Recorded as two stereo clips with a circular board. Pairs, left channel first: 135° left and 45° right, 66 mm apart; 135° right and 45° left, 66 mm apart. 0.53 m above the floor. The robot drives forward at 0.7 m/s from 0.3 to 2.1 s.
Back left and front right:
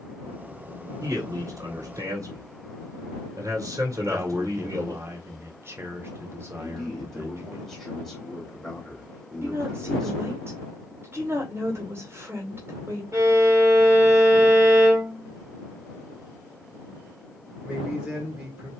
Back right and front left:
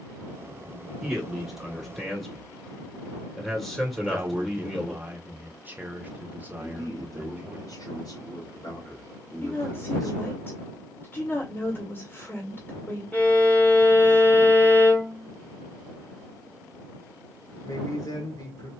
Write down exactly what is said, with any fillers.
He at least understands me, and has sense enough to leave me alive and had cherished a desire. There were instruments at work about her. Did you not see the light? Did you not know there was a friend that waited? Maybe then be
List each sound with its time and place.
1.0 s a man speaking: 35° right, 2.5 m; by 4.9 s 45° right, 2 m
3.9 s a man speaking: 10° right, 1.2 m
6.6 s a man speaking: 140° right, 2.5 m
9.4 s a woman speaking: 90° right, 1.8 m
13.1 s a violin: 75° right, 1.9 m
17.6 s a man speaking: 125° right, 2.5 m